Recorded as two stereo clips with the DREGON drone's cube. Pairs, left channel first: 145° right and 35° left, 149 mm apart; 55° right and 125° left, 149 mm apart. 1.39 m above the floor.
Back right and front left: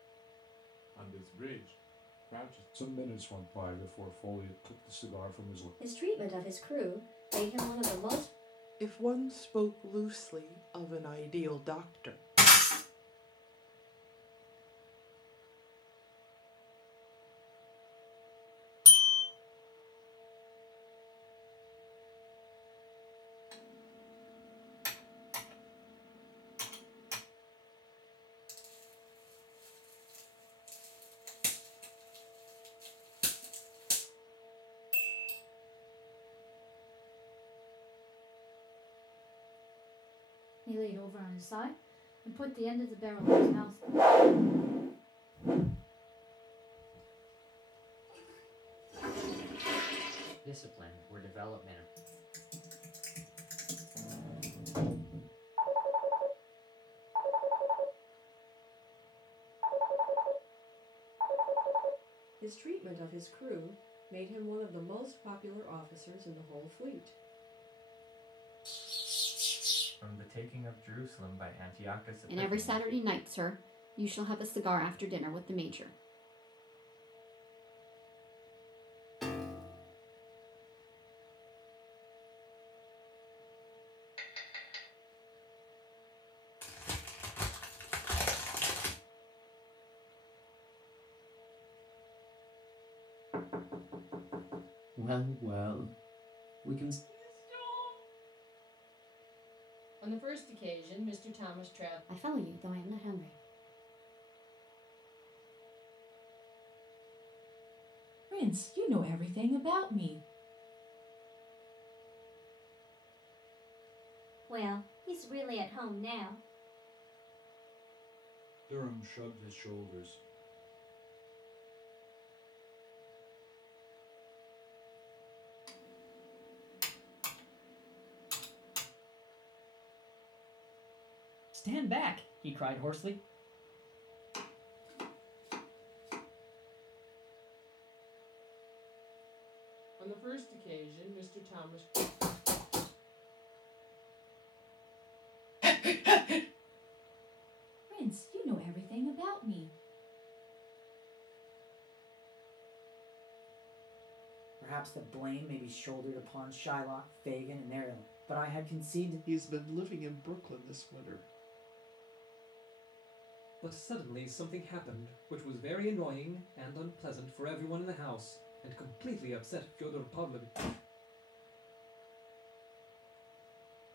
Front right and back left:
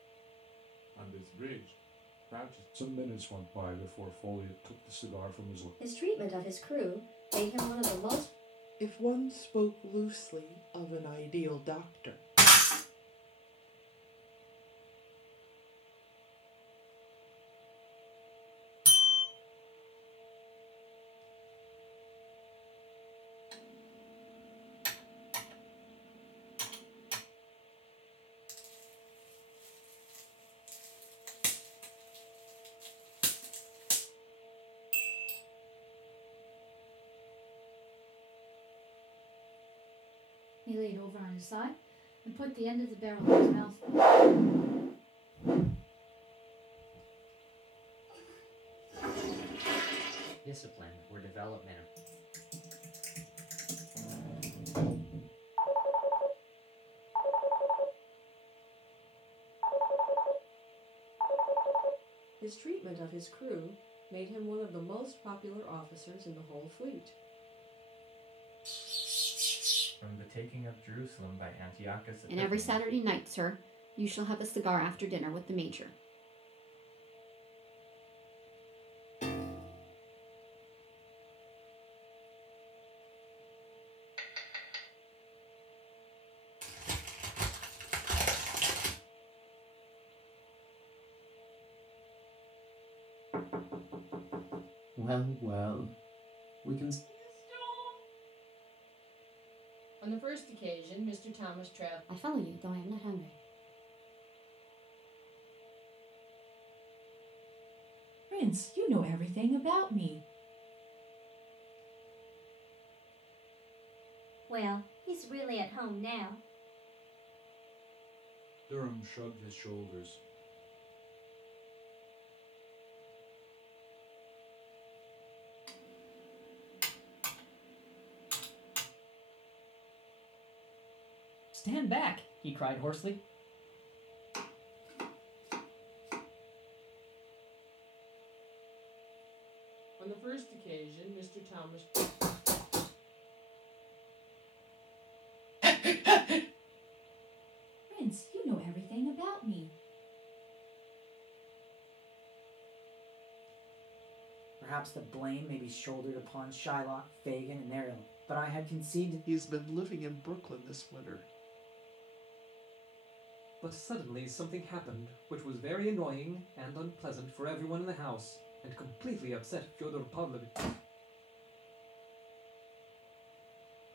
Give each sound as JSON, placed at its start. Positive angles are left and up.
{"t": 0.9, "sound": "a man speaking", "azimuth_deg": 130, "distance_m": 0.9}
{"t": 2.7, "sound": "a man speaking", "azimuth_deg": 160, "distance_m": 0.6}
{"t": 5.8, "sound": "a woman speaking", "azimuth_deg": 90, "distance_m": 1.4}
{"t": 7.3, "sound": "running footsteps", "azimuth_deg": 130, "distance_m": 1.5}
{"t": 8.8, "sound": "a woman speaking", "azimuth_deg": -60, "distance_m": 0.5}
{"t": 12.4, "sound": "breaking glass", "azimuth_deg": 70, "distance_m": 1.5}
{"t": 18.9, "sound": "a bell", "azimuth_deg": 100, "distance_m": 1.4}
{"t": 23.5, "sound": "typing on a keyboard", "azimuth_deg": 95, "distance_m": 1.0}
{"t": 28.5, "sound": "a pop", "azimuth_deg": 45, "distance_m": 1.4}
{"t": 34.9, "sound": "a chime", "azimuth_deg": 100, "distance_m": 0.9}
{"t": 40.7, "sound": "a woman speaking", "azimuth_deg": 135, "distance_m": 0.8}
{"t": 43.2, "sound": "a whoosh", "azimuth_deg": -20, "distance_m": 0.9}
{"t": 46.8, "sound": "a toilet flushing", "azimuth_deg": 95, "distance_m": 1.6}
{"t": 50.4, "sound": "a man speaking", "azimuth_deg": 90, "distance_m": 1.4}
{"t": 52.0, "sound": "typing on a keyboard", "azimuth_deg": 140, "distance_m": 1.1}
{"t": 54.0, "sound": "a sliding door", "azimuth_deg": -5, "distance_m": 1.0}
{"t": 55.6, "sound": "a phone ringing", "azimuth_deg": 10, "distance_m": 0.9}
{"t": 62.4, "sound": "a woman speaking", "azimuth_deg": 65, "distance_m": 0.7}
{"t": 68.7, "sound": "a bird", "azimuth_deg": 155, "distance_m": 0.9}
{"t": 70.0, "sound": "a man speaking", "azimuth_deg": 105, "distance_m": 1.5}
{"t": 72.3, "sound": "a woman speaking", "azimuth_deg": 85, "distance_m": 0.5}
{"t": 79.2, "sound": "a piano", "azimuth_deg": -55, "distance_m": 0.6}
{"t": 84.2, "sound": "tapping", "azimuth_deg": 175, "distance_m": 1.2}
{"t": 86.6, "sound": "a crack", "azimuth_deg": 140, "distance_m": 0.8}
{"t": 93.3, "sound": "knocking", "azimuth_deg": 85, "distance_m": 1.2}
{"t": 95.0, "sound": "a woman speaking", "azimuth_deg": 55, "distance_m": 1.2}
{"t": 97.1, "sound": "crying", "azimuth_deg": 35, "distance_m": 1.1}
{"t": 100.0, "sound": "a woman speaking", "azimuth_deg": 80, "distance_m": 1.2}
{"t": 102.1, "sound": "a woman speaking", "azimuth_deg": 70, "distance_m": 0.6}
{"t": 108.3, "sound": "a woman speaking", "azimuth_deg": 90, "distance_m": 0.8}
{"t": 114.5, "sound": "a woman speaking", "azimuth_deg": 100, "distance_m": 1.2}
{"t": 118.7, "sound": "a man speaking", "azimuth_deg": 70, "distance_m": 1.1}
{"t": 125.7, "sound": "typing on a keyboard", "azimuth_deg": -125, "distance_m": 0.8}
{"t": 131.5, "sound": "a man speaking", "azimuth_deg": -5, "distance_m": 0.7}
{"t": 134.3, "sound": "chopping", "azimuth_deg": -175, "distance_m": 1.5}
{"t": 140.0, "sound": "a woman speaking", "azimuth_deg": 85, "distance_m": 1.1}
{"t": 141.9, "sound": "running footsteps", "azimuth_deg": 80, "distance_m": 1.6}
{"t": 145.6, "sound": "breathing", "azimuth_deg": -175, "distance_m": 1.4}
{"t": 147.9, "sound": "a woman speaking", "azimuth_deg": 90, "distance_m": 1.3}
{"t": 154.6, "sound": "a man speaking", "azimuth_deg": 65, "distance_m": 0.8}
{"t": 159.3, "sound": "a woman speaking", "azimuth_deg": 30, "distance_m": 0.6}
{"t": 163.6, "sound": "a man speaking", "azimuth_deg": -165, "distance_m": 0.6}
{"t": 170.6, "sound": "a gunshot", "azimuth_deg": -145, "distance_m": 0.9}